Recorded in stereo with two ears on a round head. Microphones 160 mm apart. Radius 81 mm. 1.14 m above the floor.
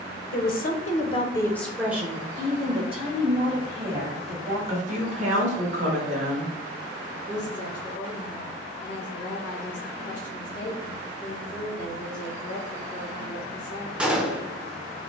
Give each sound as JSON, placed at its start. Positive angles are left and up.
{"t": 0.3, "sound": "a woman speaking", "side_deg": 55, "distance_m": 0.9}
{"t": 4.7, "sound": "a woman speaking", "side_deg": -40, "distance_m": 1.3}
{"t": 7.3, "sound": "a woman speaking", "side_deg": 50, "distance_m": 1.3}
{"t": 14.0, "sound": "a gunshot", "side_deg": -5, "distance_m": 0.6}